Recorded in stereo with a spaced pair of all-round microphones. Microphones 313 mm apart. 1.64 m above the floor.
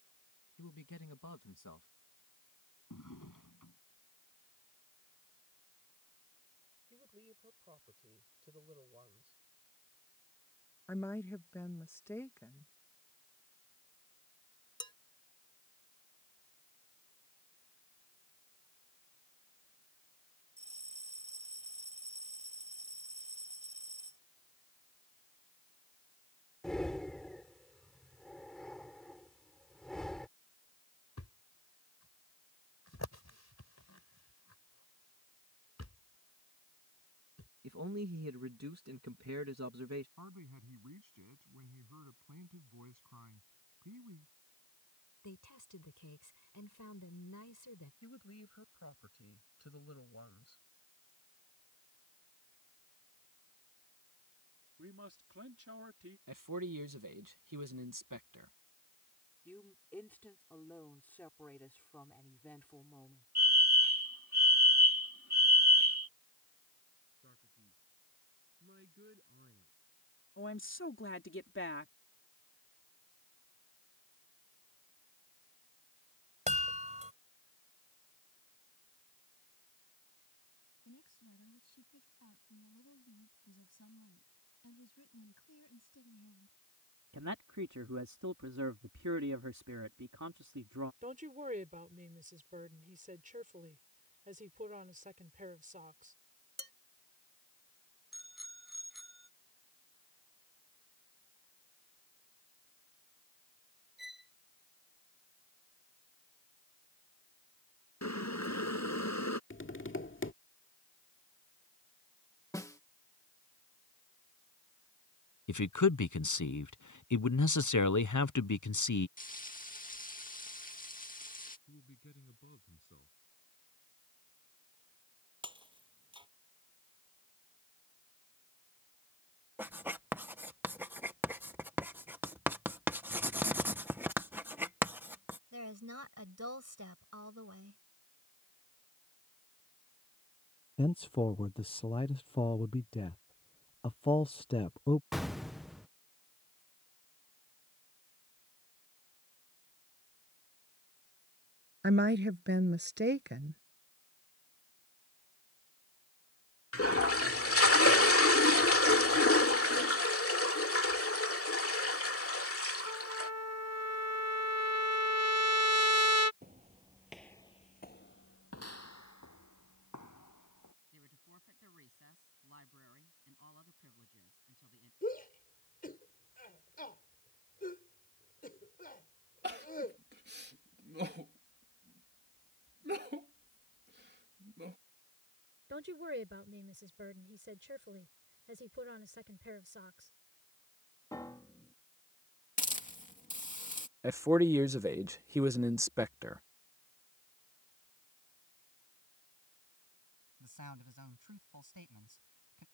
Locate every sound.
0.6 s a man speaking: 75° left (ahead or behind)
2.9 s a drawer: 80° left
6.9 s a woman speaking: 20° right (ahead or behind)
10.9 s a woman speaking: 10° left (ahead or behind)
14.8 s dishes clattering: 15° left (ahead or behind)
20.6 s a bell: 20° right (ahead or behind)
26.6 s breathing: centre (ahead or behind)
31.2 s a thud: 55° left (ahead or behind)
37.6 s a man speaking: 55° right (ahead or behind)
40.2 s a man speaking: 85° right
45.2 s a woman speaking: 70° left (ahead or behind)
48.0 s a woman speaking: 50° left (ahead or behind)
54.8 s a man speaking: 50° right (ahead or behind)
56.3 s a man speaking: 85° right
59.5 s a woman speaking: 5° left (ahead or behind)
63.4 s a fire alarm: 60° right (ahead or behind)
67.2 s a man speaking: 35° right (ahead or behind)
70.4 s a woman speaking: 40° left (ahead or behind)
76.5 s a chime: 20° right (ahead or behind)
80.8 s a woman speaking: 55° left (ahead or behind)
87.1 s a man speaking: 60° right (ahead or behind)
91.0 s a woman speaking: 25° right (ahead or behind)
96.6 s dishes clattering: 30° right (ahead or behind)
98.1 s a bicycle bell: centre (ahead or behind)
104.0 s a violin: centre (ahead or behind)
108.0 s boiling: 55° left (ahead or behind)
109.5 s tapping: 40° left (ahead or behind)
112.5 s a snare drum: 10° left (ahead or behind)
115.5 s a man speaking: 70° left (ahead or behind)
119.2 s frying: 25° left (ahead or behind)
121.7 s a man speaking: 35° left (ahead or behind)
125.4 s breaking glass: 15° right (ahead or behind)
129.6 s writing: 5° right (ahead or behind)
135.5 s a woman speaking: 55° right (ahead or behind)
140.8 s a man speaking: 15° left (ahead or behind)
145.1 s an explosion: centre (ahead or behind)
151.8 s a woman speaking: 35° right (ahead or behind)
156.7 s a toilet flushing: 45° left (ahead or behind)
162.9 s a trumpet: 55° right (ahead or behind)
166.4 s footsteps: 30° right (ahead or behind); by 170.7 s 70° left (ahead or behind)
170.9 s a woman speaking: 45° right (ahead or behind)
175.0 s a shout: 25° left (ahead or behind)
179.4 s crying: 30° right (ahead or behind)
185.7 s a woman speaking: 35° right (ahead or behind)
191.1 s a piano: 10° left (ahead or behind)
192.6 s a hiss: 25° left (ahead or behind)
194.0 s a man speaking: 10° right (ahead or behind)
200.4 s a man speaking: 75° right (ahead or behind)